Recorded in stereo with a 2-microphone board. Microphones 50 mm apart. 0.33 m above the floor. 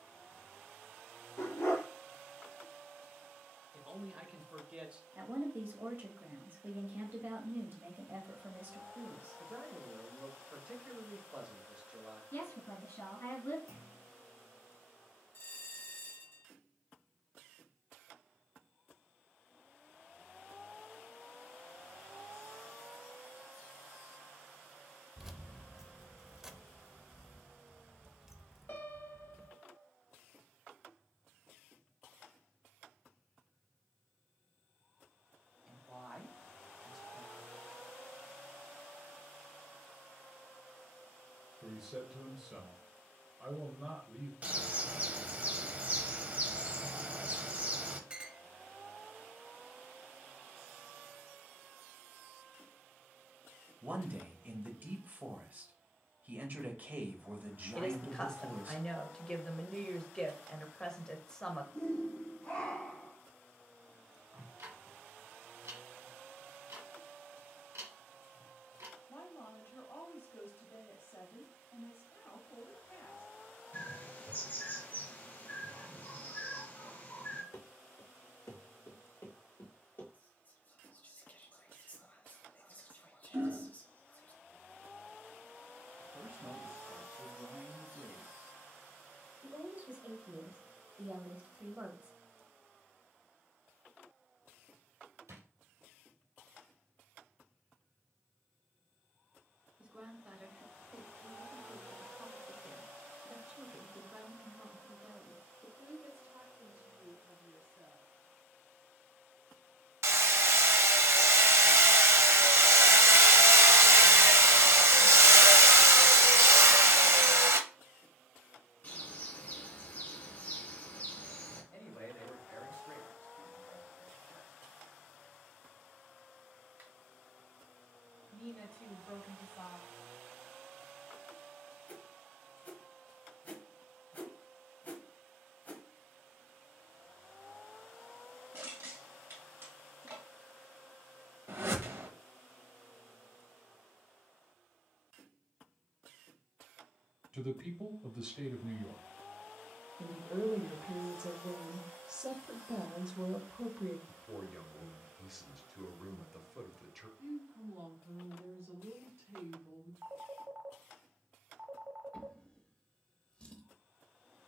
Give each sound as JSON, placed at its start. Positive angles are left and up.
{"t": 1.4, "sound": "a dog barking", "side_deg": 75, "distance_m": 2.0}
{"t": 3.7, "sound": "a man speaking", "side_deg": -25, "distance_m": 1.0}
{"t": 5.2, "sound": "a woman speaking", "side_deg": -45, "distance_m": 1.3}
{"t": 9.4, "sound": "a man speaking", "side_deg": -25, "distance_m": 1.7}
{"t": 12.3, "sound": "a woman speaking", "side_deg": 60, "distance_m": 2.5}
{"t": 13.7, "sound": "a clunk", "side_deg": -75, "distance_m": 1.6}
{"t": 15.3, "sound": "a bell", "side_deg": 45, "distance_m": 3.0}
{"t": 25.2, "sound": "keys jangling", "side_deg": -10, "distance_m": 0.6}
{"t": 28.7, "sound": "a piano", "side_deg": 45, "distance_m": 1.0}
{"t": 35.7, "sound": "a woman speaking", "side_deg": -5, "distance_m": 1.7}
{"t": 41.6, "sound": "a man speaking", "side_deg": -10, "distance_m": 1.1}
{"t": 44.4, "sound": "a bird", "side_deg": -35, "distance_m": 0.6}
{"t": 48.1, "sound": "a clink", "side_deg": -25, "distance_m": 0.7}
{"t": 53.8, "sound": "a man speaking", "side_deg": -35, "distance_m": 1.1}
{"t": 57.8, "sound": "a woman speaking", "side_deg": 15, "distance_m": 1.1}
{"t": 61.7, "sound": "a shout", "side_deg": 25, "distance_m": 2.0}
{"t": 64.3, "sound": "ticking", "side_deg": -65, "distance_m": 1.4}
{"t": 69.1, "sound": "a woman speaking", "side_deg": 55, "distance_m": 2.5}
{"t": 73.7, "sound": "a bird", "side_deg": 40, "distance_m": 1.7}
{"t": 77.5, "sound": "running footsteps", "side_deg": 55, "distance_m": 1.1}
{"t": 80.1, "sound": "whispering", "side_deg": 35, "distance_m": 1.3}
{"t": 83.3, "sound": "hammering", "side_deg": -60, "distance_m": 2.0}
{"t": 86.0, "sound": "a man speaking", "side_deg": -40, "distance_m": 1.6}
{"t": 89.4, "sound": "a woman speaking", "side_deg": -40, "distance_m": 1.7}
{"t": 95.3, "sound": "a drawer", "side_deg": -75, "distance_m": 2.0}
{"t": 99.8, "sound": "a woman speaking", "side_deg": -25, "distance_m": 1.3}
{"t": 105.8, "sound": "a woman speaking", "side_deg": -50, "distance_m": 1.6}
{"t": 110.0, "sound": "hammering", "side_deg": -60, "distance_m": 0.5}
{"t": 118.8, "sound": "a bird", "side_deg": 35, "distance_m": 1.8}
{"t": 121.7, "sound": "a man speaking", "side_deg": 50, "distance_m": 2.0}
{"t": 126.8, "sound": "a finger snap", "side_deg": -45, "distance_m": 1.7}
{"t": 128.3, "sound": "a woman speaking", "side_deg": 25, "distance_m": 1.5}
{"t": 131.9, "sound": "a whoosh", "side_deg": 35, "distance_m": 0.9}
{"t": 138.5, "sound": "crushing", "side_deg": -55, "distance_m": 2.0}
{"t": 141.5, "sound": "a whoosh", "side_deg": -55, "distance_m": 0.7}
{"t": 147.3, "sound": "a man speaking", "side_deg": -15, "distance_m": 1.4}
{"t": 150.0, "sound": "a woman speaking", "side_deg": -20, "distance_m": 0.8}
{"t": 154.1, "sound": "a man speaking", "side_deg": -5, "distance_m": 1.0}
{"t": 157.2, "sound": "a woman speaking", "side_deg": -55, "distance_m": 2.5}
{"t": 160.0, "sound": "a phone ringing", "side_deg": -35, "distance_m": 0.7}
{"t": 162.1, "sound": "a drawer", "side_deg": 25, "distance_m": 0.7}